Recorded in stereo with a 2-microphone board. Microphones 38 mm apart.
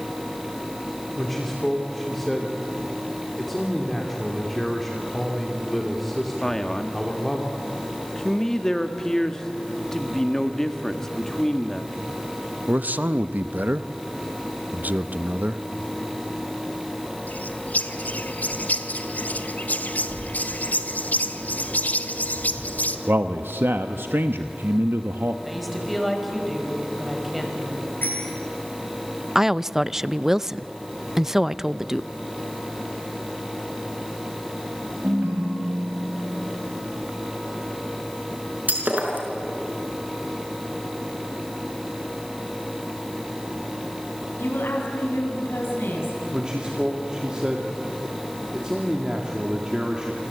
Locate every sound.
1.2 s a man speaking: 5° left (ahead or behind), 3 m
6.4 s a man speaking: 15° left (ahead or behind), 1.7 m
12.7 s a man speaking: 45° right (ahead or behind), 0.9 m
17.3 s a bird: 45° left (ahead or behind), 1.5 m
23.1 s a man speaking: 65° right (ahead or behind), 0.9 m
25.4 s a woman speaking: centre (ahead or behind), 5 m
28.0 s a bicycle bell: 65° left (ahead or behind), 10 m
29.4 s a woman speaking: 10° right (ahead or behind), 0.5 m
35.0 s a ringtone: 60° right (ahead or behind), 4 m
38.7 s breaking glass: 45° right (ahead or behind), 5 m
44.4 s a woman speaking: 70° left (ahead or behind), 8 m
46.3 s a man speaking: 20° right (ahead or behind), 2.5 m